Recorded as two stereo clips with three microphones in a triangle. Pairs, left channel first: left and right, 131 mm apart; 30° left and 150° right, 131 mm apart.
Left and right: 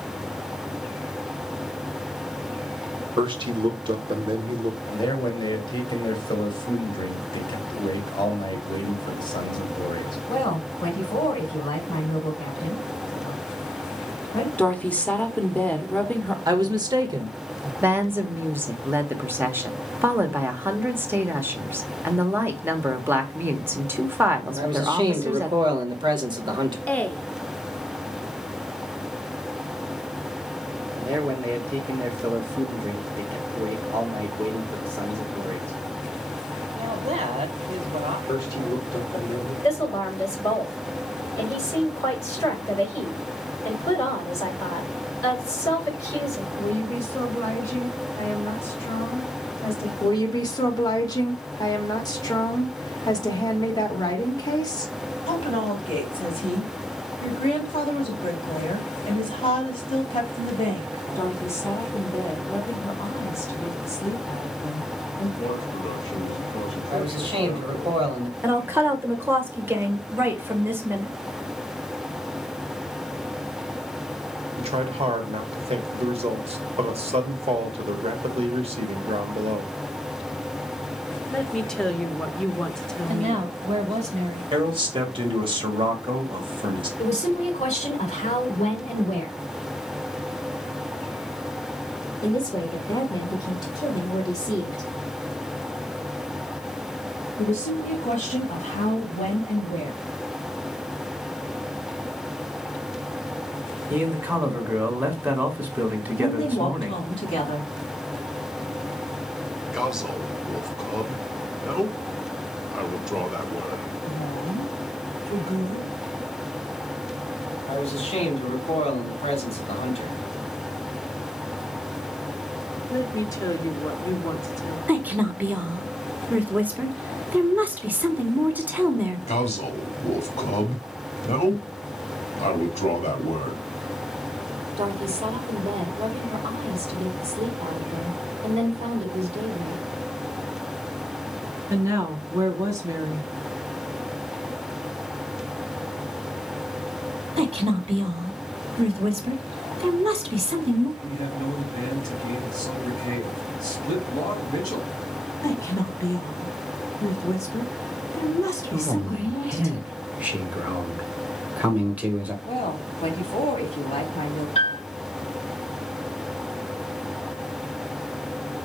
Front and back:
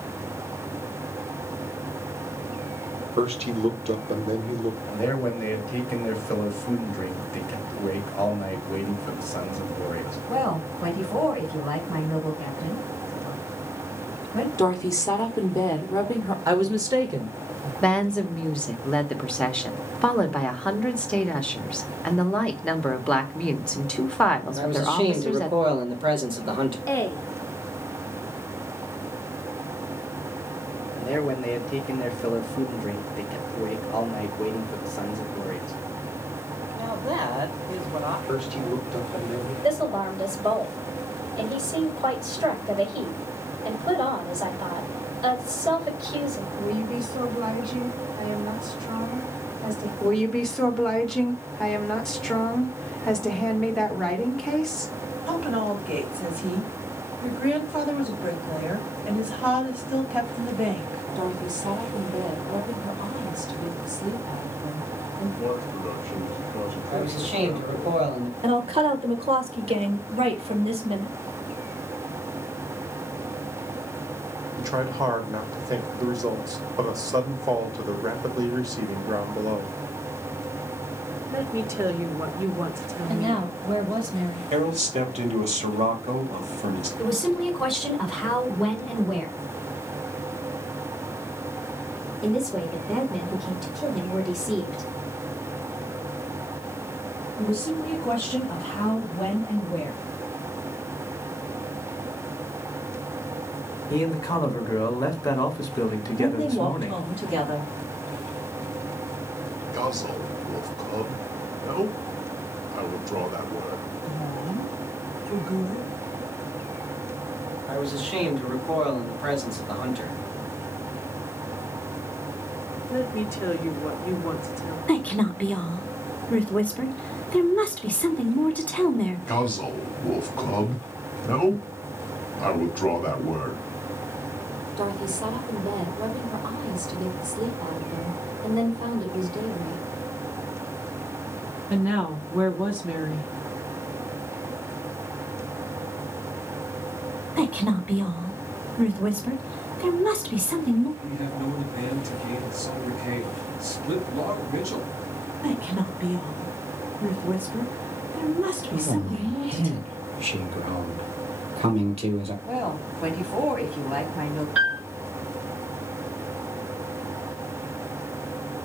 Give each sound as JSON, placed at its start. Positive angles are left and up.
{"t": 3.2, "sound": "a man speaking", "azimuth_deg": -130, "distance_m": 1.2}
{"t": 4.9, "sound": "a man speaking", "azimuth_deg": 80, "distance_m": 1.7}
{"t": 10.3, "sound": "a woman speaking", "azimuth_deg": 145, "distance_m": 3.5}
{"t": 14.6, "sound": "a woman speaking", "azimuth_deg": 25, "distance_m": 0.9}
{"t": 16.4, "sound": "a woman speaking", "azimuth_deg": -115, "distance_m": 1.2}
{"t": 17.8, "sound": "a woman speaking", "azimuth_deg": -40, "distance_m": 0.9}
{"t": 24.5, "sound": "a man speaking", "azimuth_deg": -125, "distance_m": 1.4}
{"t": 26.9, "sound": "a woman speaking", "azimuth_deg": 35, "distance_m": 0.7}
{"t": 30.9, "sound": "a man speaking", "azimuth_deg": -35, "distance_m": 0.9}
{"t": 36.8, "sound": "a man speaking", "azimuth_deg": -95, "distance_m": 1.6}
{"t": 38.3, "sound": "a man speaking", "azimuth_deg": 130, "distance_m": 1.6}
{"t": 39.6, "sound": "a woman speaking", "azimuth_deg": 155, "distance_m": 4.0}
{"t": 46.6, "sound": "a woman speaking", "azimuth_deg": 160, "distance_m": 4.0}
{"t": 50.0, "sound": "a woman speaking", "azimuth_deg": 110, "distance_m": 1.3}
{"t": 55.3, "sound": "a woman speaking", "azimuth_deg": 135, "distance_m": 3.0}
{"t": 61.1, "sound": "a woman speaking", "azimuth_deg": 155, "distance_m": 2.0}
{"t": 65.4, "sound": "a man speaking", "azimuth_deg": 140, "distance_m": 3.0}
{"t": 66.9, "sound": "a man speaking", "azimuth_deg": -135, "distance_m": 3.0}
{"t": 68.4, "sound": "a woman speaking", "azimuth_deg": -160, "distance_m": 1.3}
{"t": 74.6, "sound": "a man speaking", "azimuth_deg": -95, "distance_m": 1.2}
{"t": 81.3, "sound": "a woman speaking", "azimuth_deg": 170, "distance_m": 0.8}
{"t": 83.1, "sound": "a woman speaking", "azimuth_deg": -105, "distance_m": 1.8}
{"t": 84.5, "sound": "a man speaking", "azimuth_deg": -135, "distance_m": 1.7}
{"t": 87.0, "sound": "a woman speaking", "azimuth_deg": 120, "distance_m": 3.0}
{"t": 92.2, "sound": "a woman speaking", "azimuth_deg": 125, "distance_m": 1.1}
{"t": 97.4, "sound": "a woman speaking", "azimuth_deg": 95, "distance_m": 2.0}
{"t": 103.9, "sound": "a man speaking", "azimuth_deg": -20, "distance_m": 1.5}
{"t": 106.2, "sound": "a woman speaking", "azimuth_deg": 140, "distance_m": 3.0}
{"t": 109.7, "sound": "a man speaking", "azimuth_deg": -170, "distance_m": 1.0}
{"t": 114.0, "sound": "a woman speaking", "azimuth_deg": 125, "distance_m": 2.5}
{"t": 117.7, "sound": "a man speaking", "azimuth_deg": 125, "distance_m": 3.0}
{"t": 122.9, "sound": "a woman speaking", "azimuth_deg": 70, "distance_m": 0.9}
{"t": 124.9, "sound": "a woman speaking", "azimuth_deg": -35, "distance_m": 1.0}
{"t": 129.3, "sound": "a man speaking", "azimuth_deg": 105, "distance_m": 2.5}
{"t": 134.8, "sound": "a woman speaking", "azimuth_deg": -105, "distance_m": 1.5}
{"t": 141.7, "sound": "a woman speaking", "azimuth_deg": -95, "distance_m": 0.9}
{"t": 147.4, "sound": "a woman speaking", "azimuth_deg": -75, "distance_m": 1.6}
{"t": 151.0, "sound": "a man speaking", "azimuth_deg": 145, "distance_m": 3.5}
{"t": 155.4, "sound": "a woman speaking", "azimuth_deg": 145, "distance_m": 0.9}
{"t": 158.7, "sound": "a man speaking", "azimuth_deg": -165, "distance_m": 1.6}
{"t": 162.4, "sound": "a woman speaking", "azimuth_deg": 130, "distance_m": 2.5}
{"t": 164.6, "sound": "a piano", "azimuth_deg": 130, "distance_m": 3.0}